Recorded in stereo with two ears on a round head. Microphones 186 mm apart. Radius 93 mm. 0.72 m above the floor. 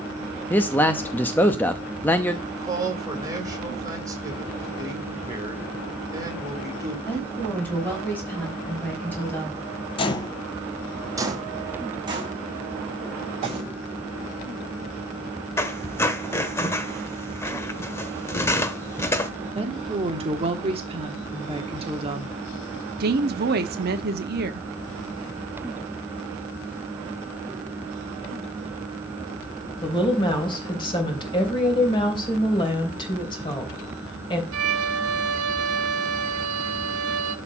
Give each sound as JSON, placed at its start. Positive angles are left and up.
{"t": 0.5, "sound": "a man speaking", "side_deg": 10, "distance_m": 0.8}
{"t": 2.5, "sound": "a man speaking", "side_deg": -20, "distance_m": 4.0}
{"t": 7.1, "sound": "a woman speaking", "side_deg": 10, "distance_m": 4.5}
{"t": 10.0, "sound": "footsteps", "side_deg": 25, "distance_m": 0.9}
{"t": 15.6, "sound": "a squeak", "side_deg": 15, "distance_m": 1.1}
{"t": 19.6, "sound": "a woman speaking", "side_deg": -30, "distance_m": 1.2}
{"t": 23.0, "sound": "a woman speaking", "side_deg": -50, "distance_m": 1.0}
{"t": 29.8, "sound": "a woman speaking", "side_deg": 25, "distance_m": 3.5}
{"t": 34.5, "sound": "a violin", "side_deg": -80, "distance_m": 1.1}